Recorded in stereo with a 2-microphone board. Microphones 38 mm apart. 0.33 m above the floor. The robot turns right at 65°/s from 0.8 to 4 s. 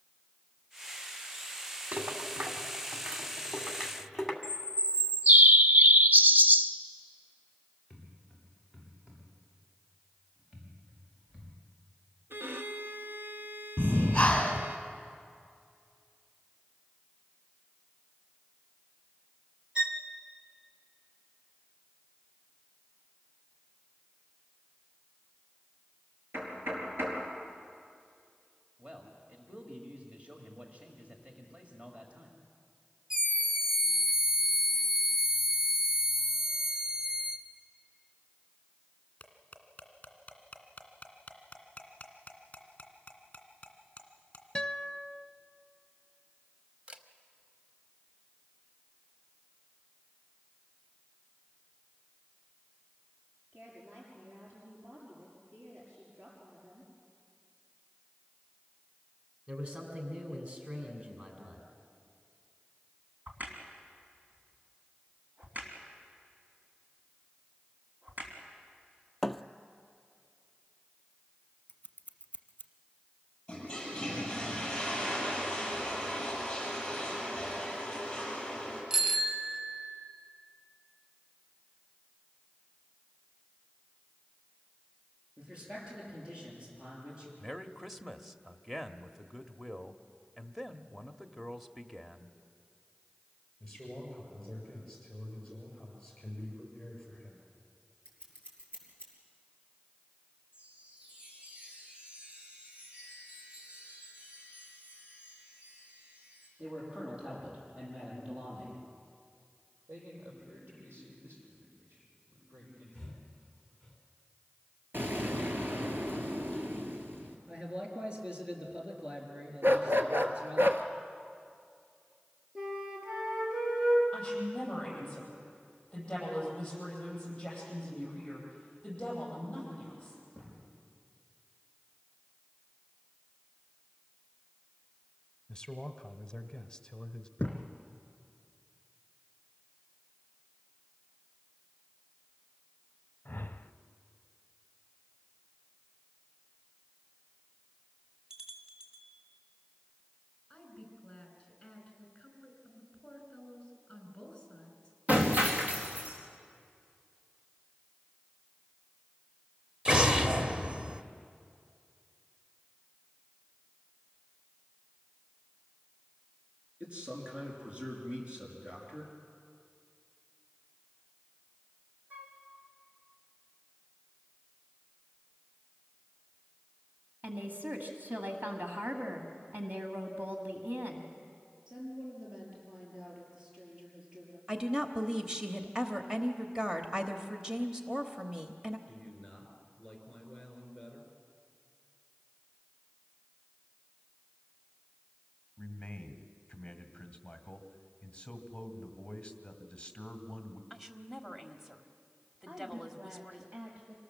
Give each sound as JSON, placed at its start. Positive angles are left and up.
{"t": 1.9, "sound": "a rattle", "side_deg": -40, "distance_m": 2.0}
{"t": 4.4, "sound": "a bird", "side_deg": -55, "distance_m": 0.9}
{"t": 7.9, "sound": "footsteps", "side_deg": -5, "distance_m": 7.0}
{"t": 12.3, "sound": "a violin", "side_deg": -80, "distance_m": 1.0}
{"t": 13.8, "sound": "breathing", "side_deg": 30, "distance_m": 2.5}
{"t": 19.8, "sound": "a violin", "side_deg": -25, "distance_m": 1.1}
{"t": 26.3, "sound": "knocking", "side_deg": -75, "distance_m": 4.5}
{"t": 28.8, "sound": "a man speaking", "side_deg": -35, "distance_m": 1.9}
{"t": 33.1, "sound": "a scream", "side_deg": -10, "distance_m": 1.5}
{"t": 39.2, "sound": "cutlery clinking", "side_deg": 40, "distance_m": 2.0}
{"t": 44.5, "sound": "a guitar", "side_deg": 15, "distance_m": 0.8}
{"t": 46.9, "sound": "a camera shutter", "side_deg": -30, "distance_m": 1.1}
{"t": 53.5, "sound": "a woman speaking", "side_deg": -75, "distance_m": 6.0}
{"t": 59.5, "sound": "a man speaking", "side_deg": -45, "distance_m": 3.0}
{"t": 63.3, "sound": "a crack", "side_deg": -50, "distance_m": 3.0}
{"t": 69.2, "sound": "a thud", "side_deg": 5, "distance_m": 0.7}
{"t": 71.7, "sound": "scissors", "side_deg": 60, "distance_m": 1.0}
{"t": 73.5, "sound": "a toilet flushing", "side_deg": 20, "distance_m": 8.5}
{"t": 78.9, "sound": "a bicycle bell", "side_deg": -20, "distance_m": 2.5}
{"t": 85.4, "sound": "a man speaking", "side_deg": -25, "distance_m": 7.5}
{"t": 87.4, "sound": "a man speaking", "side_deg": -5, "distance_m": 0.9}
{"t": 93.6, "sound": "a man speaking", "side_deg": 10, "distance_m": 7.5}
{"t": 98.0, "sound": "scissors", "side_deg": -75, "distance_m": 6.0}
{"t": 100.5, "sound": "a chime", "side_deg": -35, "distance_m": 7.0}
{"t": 106.6, "sound": "a man speaking", "side_deg": -25, "distance_m": 9.5}
{"t": 109.9, "sound": "a man speaking", "side_deg": -85, "distance_m": 9.5}
{"t": 113.0, "sound": "breathing", "side_deg": 5, "distance_m": 3.0}
{"t": 114.9, "sound": "an explosion", "side_deg": -70, "distance_m": 2.0}
{"t": 117.5, "sound": "a man speaking", "side_deg": -25, "distance_m": 4.5}
{"t": 119.6, "sound": "a dog barking", "side_deg": -75, "distance_m": 1.3}
{"t": 122.5, "sound": "a flute", "side_deg": -20, "distance_m": 5.0}
{"t": 124.1, "sound": "a woman speaking", "side_deg": 15, "distance_m": 10.0}
{"t": 130.3, "sound": "a thud", "side_deg": -30, "distance_m": 7.5}
{"t": 135.5, "sound": "a man speaking", "side_deg": 20, "distance_m": 0.9}
{"t": 137.4, "sound": "a thud", "side_deg": 40, "distance_m": 2.5}
{"t": 143.2, "sound": "a whoosh", "side_deg": 65, "distance_m": 0.6}
{"t": 148.3, "sound": "a bell", "side_deg": -20, "distance_m": 1.9}
{"t": 150.5, "sound": "a woman speaking", "side_deg": 20, "distance_m": 4.5}
{"t": 155.1, "sound": "breaking glass", "side_deg": -40, "distance_m": 3.5}
{"t": 159.8, "sound": "an explosion", "side_deg": -25, "distance_m": 1.0}
{"t": 166.8, "sound": "a man speaking", "side_deg": -30, "distance_m": 5.0}
{"t": 172.1, "sound": "a flute", "side_deg": -50, "distance_m": 2.5}
{"t": 177.2, "sound": "a woman speaking", "side_deg": -60, "distance_m": 2.0}
{"t": 181.7, "sound": "a woman speaking", "side_deg": -15, "distance_m": 6.0}
{"t": 184.5, "sound": "a woman speaking", "side_deg": -20, "distance_m": 1.1}
{"t": 188.9, "sound": "a man speaking", "side_deg": 10, "distance_m": 4.5}
{"t": 195.6, "sound": "a man speaking", "side_deg": 25, "distance_m": 2.0}
{"t": 200.7, "sound": "a woman speaking", "side_deg": -5, "distance_m": 1.5}
{"t": 202.5, "sound": "a woman speaking", "side_deg": -55, "distance_m": 2.0}